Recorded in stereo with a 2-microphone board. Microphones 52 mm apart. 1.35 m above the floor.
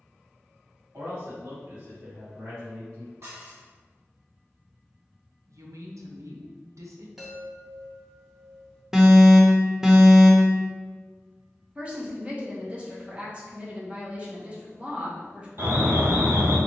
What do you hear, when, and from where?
0.9 s a man speaking: 75° right (ahead or behind), 1.7 m; by 3.1 s 45° right (ahead or behind), 0.9 m
3.2 s dishes clattering: 60° right (ahead or behind), 1.4 m
5.5 s a woman speaking: 75° right (ahead or behind), 0.6 m
7.2 s a chime: 5° right (ahead or behind), 1.1 m
8.9 s an alarm: 10° right (ahead or behind), 0.5 m
11.8 s a woman speaking: 25° right (ahead or behind), 0.8 m
15.6 s an alarm: 55° right (ahead or behind), 1.8 m